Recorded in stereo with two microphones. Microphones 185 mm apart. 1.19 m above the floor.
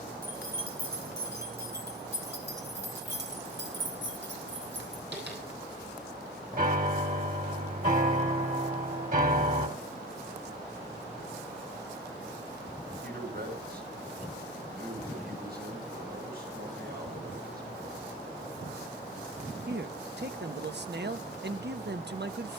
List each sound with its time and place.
0.2 s keys jangling: 55° right (ahead or behind), 5 m; by 5.0 s 85° right, 5.5 m
5.1 s tapping: 75° right (ahead or behind), 8 m
6.5 s a piano: 50° right (ahead or behind), 3 m
13.0 s a man speaking: 55° right (ahead or behind), 7.5 m
19.7 s a man speaking: 65° right (ahead or behind), 1.0 m